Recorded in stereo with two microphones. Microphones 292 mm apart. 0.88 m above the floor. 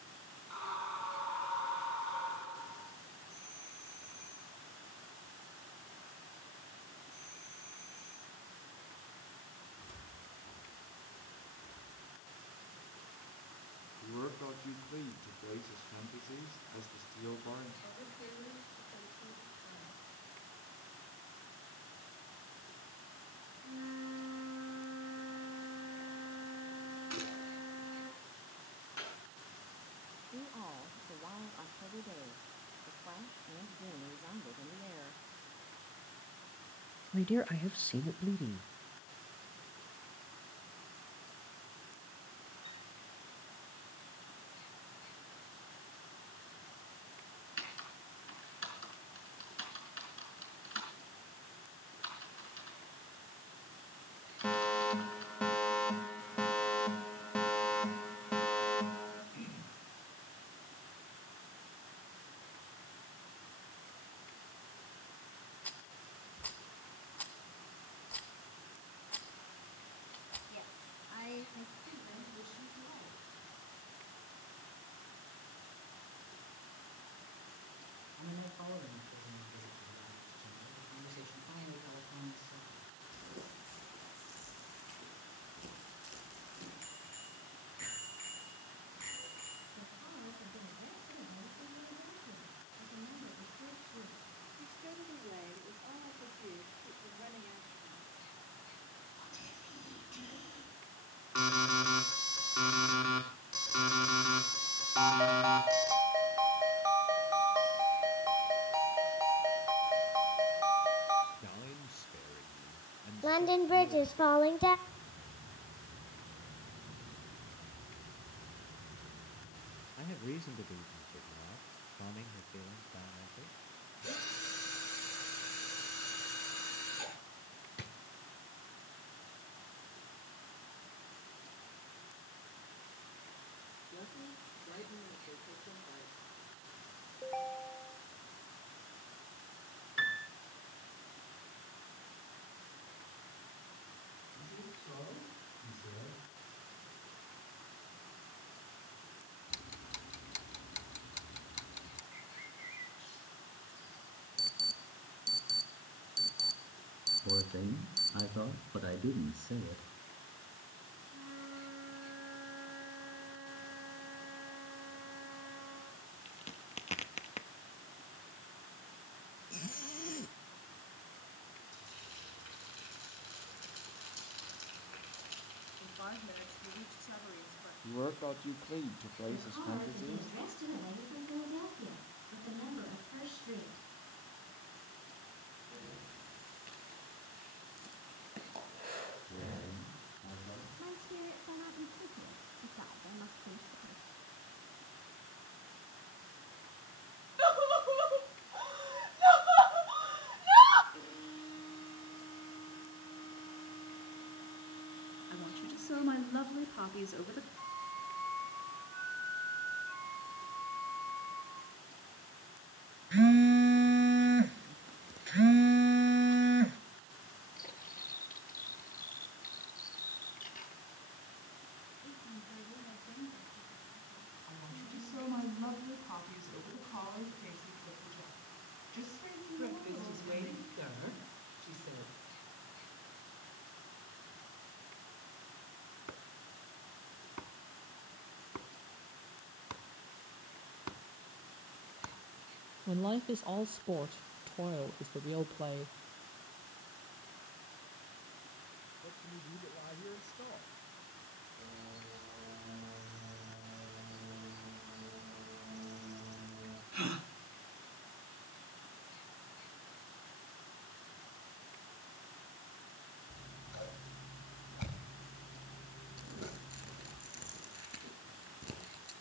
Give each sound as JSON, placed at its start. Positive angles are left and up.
{"t": 0.5, "sound": "a scream", "side_deg": 75, "distance_m": 7.0}
{"t": 3.3, "sound": "a doorbell", "side_deg": 50, "distance_m": 9.5}
{"t": 9.7, "sound": "a cupboard door", "side_deg": 30, "distance_m": 7.0}
{"t": 14.0, "sound": "a man speaking", "side_deg": 75, "distance_m": 2.0}
{"t": 17.8, "sound": "a woman speaking", "side_deg": 45, "distance_m": 5.5}
{"t": 23.6, "sound": "a flute", "side_deg": -65, "distance_m": 3.0}
{"t": 27.1, "sound": "a gunshot", "side_deg": -65, "distance_m": 1.5}
{"t": 29.0, "sound": "a clap", "side_deg": 70, "distance_m": 9.5}
{"t": 30.3, "sound": "a woman speaking", "side_deg": -10, "distance_m": 1.3}
{"t": 37.1, "sound": "a man speaking", "side_deg": 5, "distance_m": 0.6}
{"t": 42.6, "sound": "a piano", "side_deg": -20, "distance_m": 6.0}
{"t": 47.6, "sound": "typing on a keyboard", "side_deg": -45, "distance_m": 4.5}
{"t": 54.4, "sound": "a fire alarm", "side_deg": 5, "distance_m": 2.5}
{"t": 59.3, "sound": "throat clearing", "side_deg": 80, "distance_m": 7.0}
{"t": 65.6, "sound": "a rattle", "side_deg": 5, "distance_m": 1.4}
{"t": 70.5, "sound": "a woman speaking", "side_deg": 65, "distance_m": 1.5}
{"t": 71.9, "sound": "a woman speaking", "side_deg": -75, "distance_m": 6.5}
{"t": 78.2, "sound": "a man speaking", "side_deg": -80, "distance_m": 3.5}
{"t": 83.1, "sound": "crumpling", "side_deg": -55, "distance_m": 9.0}
{"t": 86.8, "sound": "a bicycle bell", "side_deg": -60, "distance_m": 6.0}
{"t": 89.8, "sound": "a woman speaking", "side_deg": -55, "distance_m": 4.5}
{"t": 94.6, "sound": "a woman speaking", "side_deg": -30, "distance_m": 2.5}
{"t": 99.2, "sound": "whispering", "side_deg": 25, "distance_m": 2.0}
{"t": 101.3, "sound": "an alarm", "side_deg": 70, "distance_m": 4.0}
{"t": 105.0, "sound": "a ringtone", "side_deg": -10, "distance_m": 3.5}
{"t": 111.3, "sound": "a man speaking", "side_deg": 35, "distance_m": 0.9}
{"t": 113.2, "sound": "singing", "side_deg": 15, "distance_m": 0.6}
{"t": 114.9, "sound": "a bird", "side_deg": -60, "distance_m": 2.5}
{"t": 120.0, "sound": "a man speaking", "side_deg": 35, "distance_m": 0.7}
{"t": 124.0, "sound": "a drill", "side_deg": 90, "distance_m": 6.0}
{"t": 127.8, "sound": "a drawer", "side_deg": 35, "distance_m": 0.8}
{"t": 133.9, "sound": "a woman speaking", "side_deg": 40, "distance_m": 3.0}
{"t": 137.2, "sound": "a ringtone", "side_deg": 0, "distance_m": 0.6}
{"t": 140.0, "sound": "a piano", "side_deg": 45, "distance_m": 2.5}
{"t": 144.3, "sound": "a man speaking", "side_deg": 75, "distance_m": 8.0}
{"t": 149.5, "sound": "ticking", "side_deg": 75, "distance_m": 0.9}
{"t": 152.1, "sound": "a bird", "side_deg": 20, "distance_m": 3.0}
{"t": 154.4, "sound": "an alarm", "side_deg": -50, "distance_m": 0.9}
{"t": 157.2, "sound": "a man speaking", "side_deg": -55, "distance_m": 1.4}
{"t": 161.1, "sound": "a flute", "side_deg": -55, "distance_m": 8.0}
{"t": 166.2, "sound": "a crack", "side_deg": 20, "distance_m": 1.0}
{"t": 169.5, "sound": "a zipper", "side_deg": 30, "distance_m": 0.7}
{"t": 171.7, "sound": "frying", "side_deg": -55, "distance_m": 6.0}
{"t": 175.8, "sound": "a woman speaking", "side_deg": 60, "distance_m": 1.6}
{"t": 177.8, "sound": "a man speaking", "side_deg": 20, "distance_m": 1.0}
{"t": 179.3, "sound": "a woman speaking", "side_deg": -90, "distance_m": 9.5}
{"t": 185.7, "sound": "breathing", "side_deg": -30, "distance_m": 4.0}
{"t": 189.3, "sound": "a man speaking", "side_deg": 30, "distance_m": 7.0}
{"t": 190.8, "sound": "a woman speaking", "side_deg": -75, "distance_m": 1.2}
{"t": 197.4, "sound": "a scream", "side_deg": -15, "distance_m": 1.0}
{"t": 200.9, "sound": "a violin", "side_deg": 15, "distance_m": 1.7}
{"t": 205.3, "sound": "a woman speaking", "side_deg": 50, "distance_m": 2.5}
{"t": 207.6, "sound": "a flute", "side_deg": 85, "distance_m": 6.5}
{"t": 213.1, "sound": "a phone buzzing", "side_deg": -40, "distance_m": 0.5}
{"t": 217.6, "sound": "cutlery clinking", "side_deg": 30, "distance_m": 0.9}
{"t": 222.0, "sound": "a woman speaking", "side_deg": 40, "distance_m": 5.5}
{"t": 224.5, "sound": "a woman speaking", "side_deg": -85, "distance_m": 5.5}
{"t": 229.6, "sound": "a woman speaking", "side_deg": -75, "distance_m": 4.0}
{"t": 236.1, "sound": "chopping", "side_deg": -85, "distance_m": 1.1}
{"t": 242.9, "sound": "a woman speaking", "side_deg": -15, "distance_m": 0.7}
{"t": 249.0, "sound": "a man speaking", "side_deg": 35, "distance_m": 1.1}
{"t": 251.6, "sound": "a bird", "side_deg": -35, "distance_m": 1.0}
{"t": 256.9, "sound": "a gasp", "side_deg": -70, "distance_m": 1.3}
{"t": 263.3, "sound": "scissors", "side_deg": 85, "distance_m": 4.5}
{"t": 266.2, "sound": "crumpling", "side_deg": -55, "distance_m": 3.0}